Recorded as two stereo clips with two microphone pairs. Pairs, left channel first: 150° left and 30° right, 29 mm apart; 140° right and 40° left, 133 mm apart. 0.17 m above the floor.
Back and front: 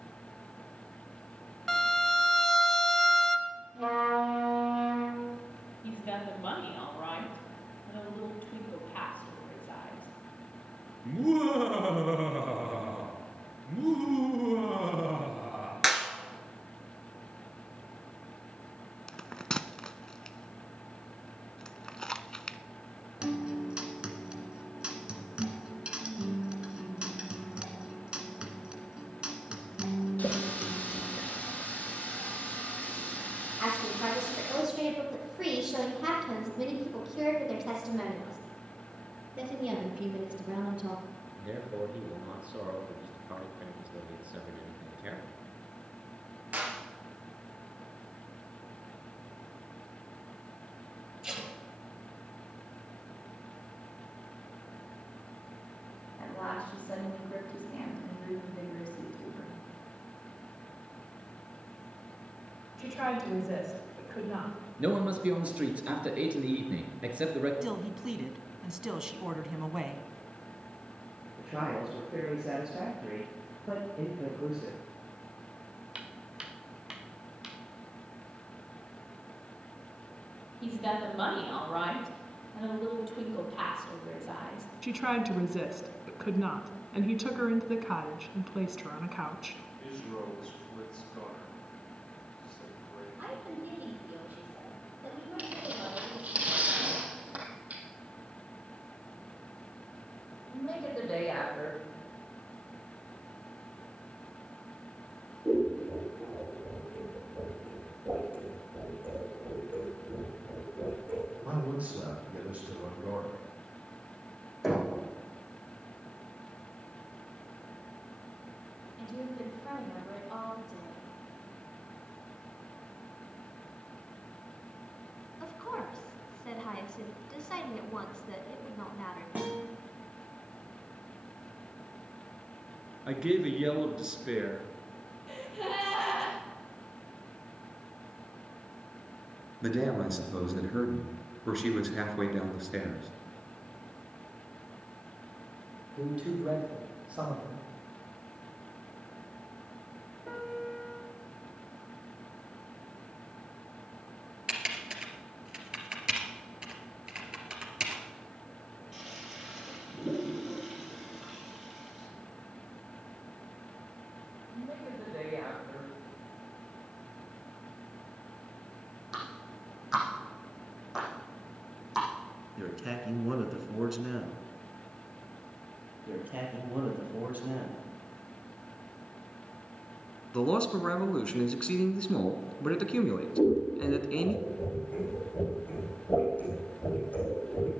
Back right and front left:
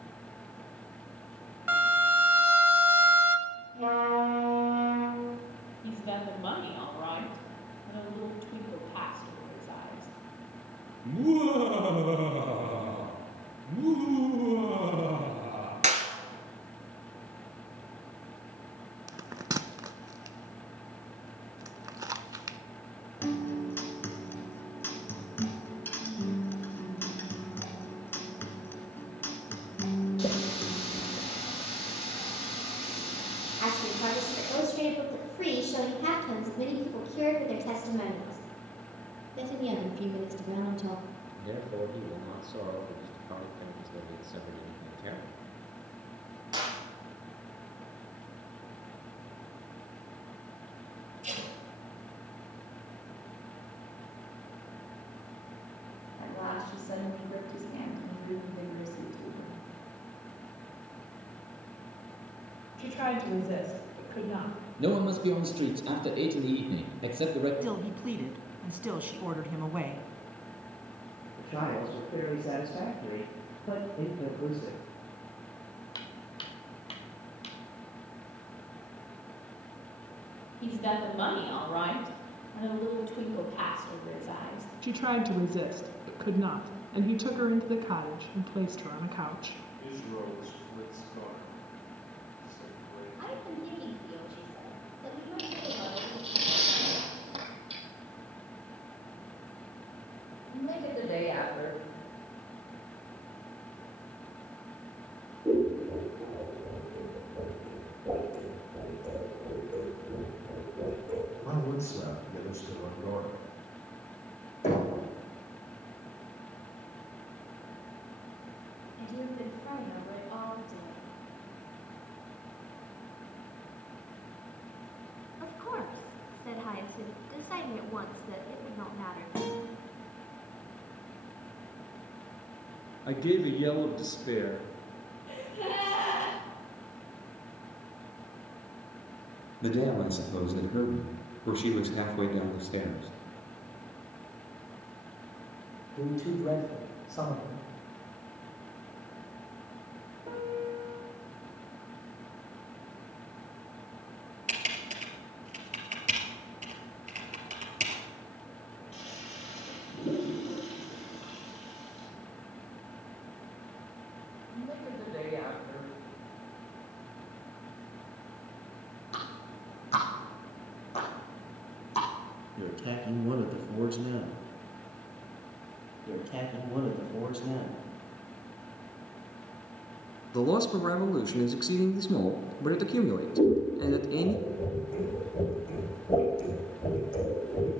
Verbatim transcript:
He's got the money, all right. And a little twinkle passed over his eyes. Whoa! Whoa! Asking projects is an illustrated booklet free showing halftones of many people cured with their testimonials. D'Artagnan and a few minutes to Valentin. Therefore he will not sorrow for his proud friends that he has suffered in the terror. At last she suddenly gripped his hand and drew him vigorously to her. She tried to resist, but could not. No one must be on the streets after eight in the evening, except the rec- Still he pleaded, and still she ordered him away. The trials were fairly satisfactory, but inconclusive. He's got the money, all right. And a little twinkle passed over his eyes. She tried to resist, but could not, and he took her into the cottage and placed her on a couch. His rose flits dark. I have been thinking, Theo, she said, that we might go about it. Make it the day after. I would, sir, yet are still on your order. And you have been fretting over it all day. Of course, said Hyacinth, deciding at once that it would not matter. I gave a yell of despair. Madame, I suppose, had heard me, for she was halfway down the stairs. They were too dreadful, some of them. You're attacking one of the forge now. You're attacking one of the forge now. The loss per revolution is exceedingly small, but it accumulates, and at any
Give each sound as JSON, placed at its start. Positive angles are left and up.
{"t": 1.7, "sound": "a violin", "azimuth_deg": 95, "distance_m": 0.6}
{"t": 3.8, "sound": "a trumpet", "azimuth_deg": 35, "distance_m": 3.5}
{"t": 5.8, "sound": "a woman speaking", "azimuth_deg": 170, "distance_m": 3.5}
{"t": 11.1, "sound": "laughter", "azimuth_deg": 40, "distance_m": 3.0}
{"t": 15.8, "sound": "a clap", "azimuth_deg": 50, "distance_m": 1.9}
{"t": 19.1, "sound": "a bell", "azimuth_deg": 95, "distance_m": 0.5}
{"t": 23.2, "sound": "a guitar", "azimuth_deg": -75, "distance_m": 1.8}
{"t": 30.2, "sound": "a running tap", "azimuth_deg": 175, "distance_m": 3.5}
{"t": 33.6, "sound": "a woman speaking", "azimuth_deg": -105, "distance_m": 6.0}
{"t": 39.4, "sound": "a woman speaking", "azimuth_deg": 0, "distance_m": 3.5}
{"t": 41.4, "sound": "a man speaking", "azimuth_deg": -10, "distance_m": 3.0}
{"t": 46.5, "sound": "a clap", "azimuth_deg": -15, "distance_m": 3.5}
{"t": 51.2, "sound": "tape being pulled", "azimuth_deg": 35, "distance_m": 3.5}
{"t": 56.2, "sound": "a woman speaking", "azimuth_deg": -170, "distance_m": 6.0}
{"t": 62.8, "sound": "a woman speaking", "azimuth_deg": -115, "distance_m": 8.5}
{"t": 64.8, "sound": "a man speaking", "azimuth_deg": 0, "distance_m": 2.5}
{"t": 67.6, "sound": "a man speaking", "azimuth_deg": -15, "distance_m": 1.1}
{"t": 71.4, "sound": "a man speaking", "azimuth_deg": -95, "distance_m": 3.0}
{"t": 76.0, "sound": "footsteps", "azimuth_deg": -80, "distance_m": 1.6}
{"t": 80.6, "sound": "a woman speaking", "azimuth_deg": -115, "distance_m": 6.5}
{"t": 84.8, "sound": "a woman speaking", "azimuth_deg": 50, "distance_m": 1.2}
{"t": 89.8, "sound": "a man speaking", "azimuth_deg": -135, "distance_m": 6.0}
{"t": 93.2, "sound": "a woman speaking", "azimuth_deg": -45, "distance_m": 7.0}
{"t": 95.4, "sound": "tearing paper", "azimuth_deg": 0, "distance_m": 3.0}
{"t": 100.5, "sound": "a woman speaking", "azimuth_deg": -155, "distance_m": 6.0}
{"t": 105.5, "sound": "scissors", "azimuth_deg": -30, "distance_m": 4.5}
{"t": 111.4, "sound": "a man speaking", "azimuth_deg": -70, "distance_m": 7.5}
{"t": 114.6, "sound": "knocking", "azimuth_deg": -115, "distance_m": 7.0}
{"t": 119.0, "sound": "a woman speaking", "azimuth_deg": -120, "distance_m": 6.0}
{"t": 125.4, "sound": "a woman speaking", "azimuth_deg": 155, "distance_m": 1.7}
{"t": 129.3, "sound": "a guitar", "azimuth_deg": -65, "distance_m": 4.5}
{"t": 133.1, "sound": "a man speaking", "azimuth_deg": -90, "distance_m": 2.0}
{"t": 135.3, "sound": "a gasp", "azimuth_deg": -130, "distance_m": 4.0}
{"t": 139.6, "sound": "a man speaking", "azimuth_deg": -120, "distance_m": 2.5}
{"t": 146.0, "sound": "a man speaking", "azimuth_deg": -75, "distance_m": 5.0}
{"t": 150.3, "sound": "a piano", "azimuth_deg": 85, "distance_m": 2.5}
{"t": 154.5, "sound": "typing on a keyboard", "azimuth_deg": 30, "distance_m": 2.5}
{"t": 158.9, "sound": "a toilet flushing", "azimuth_deg": -110, "distance_m": 4.5}
{"t": 164.5, "sound": "a woman speaking", "azimuth_deg": -50, "distance_m": 8.5}
{"t": 169.1, "sound": "a clap", "azimuth_deg": -105, "distance_m": 7.5}
{"t": 172.6, "sound": "a man speaking", "azimuth_deg": 45, "distance_m": 2.0}
{"t": 176.1, "sound": "a man speaking", "azimuth_deg": -45, "distance_m": 4.5}
{"t": 180.3, "sound": "a man speaking", "azimuth_deg": 180, "distance_m": 1.4}
{"t": 183.4, "sound": "scissors", "azimuth_deg": 170, "distance_m": 4.5}